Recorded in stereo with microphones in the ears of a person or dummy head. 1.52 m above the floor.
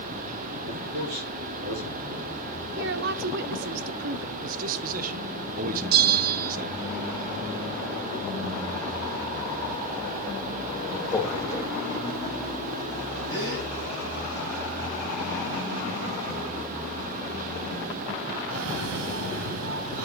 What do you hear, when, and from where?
0.7 s a man speaking: 55° right (ahead or behind), 4 m
2.8 s a woman speaking: 65° right (ahead or behind), 0.9 m
4.4 s a man speaking: 50° right (ahead or behind), 0.8 m
5.9 s a bell: 50° right (ahead or behind), 0.6 m
10.9 s a man speaking: 15° left (ahead or behind), 3 m
13.3 s a gasp: 70° right (ahead or behind), 4.5 m
18.5 s a cough: 75° right (ahead or behind), 1.7 m